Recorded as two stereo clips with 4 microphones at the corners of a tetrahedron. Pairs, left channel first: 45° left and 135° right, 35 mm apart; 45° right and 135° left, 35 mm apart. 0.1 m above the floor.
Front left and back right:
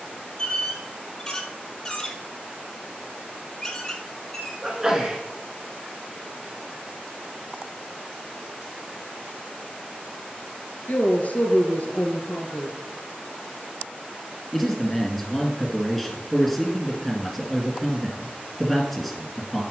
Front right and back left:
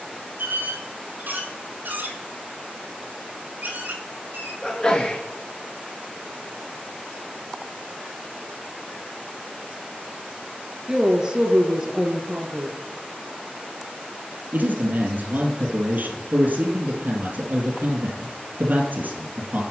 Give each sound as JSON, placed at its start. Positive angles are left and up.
{"t": 0.4, "sound": "a squeak", "azimuth_deg": 115, "distance_m": 1.5}
{"t": 4.6, "sound": "a sneeze", "azimuth_deg": -80, "distance_m": 1.3}
{"t": 10.9, "sound": "a woman speaking", "azimuth_deg": 75, "distance_m": 1.9}
{"t": 14.5, "sound": "a man speaking", "azimuth_deg": 130, "distance_m": 2.5}